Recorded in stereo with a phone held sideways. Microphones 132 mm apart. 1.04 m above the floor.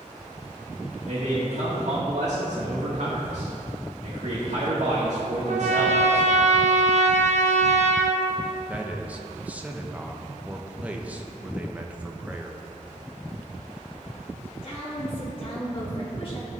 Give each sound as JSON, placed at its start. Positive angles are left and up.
{"t": 1.1, "sound": "a man speaking", "side_deg": -60, "distance_m": 1.5}
{"t": 5.5, "sound": "a trumpet", "side_deg": -60, "distance_m": 0.8}
{"t": 8.7, "sound": "a man speaking", "side_deg": -10, "distance_m": 0.8}
{"t": 14.4, "sound": "a woman speaking", "side_deg": 40, "distance_m": 1.6}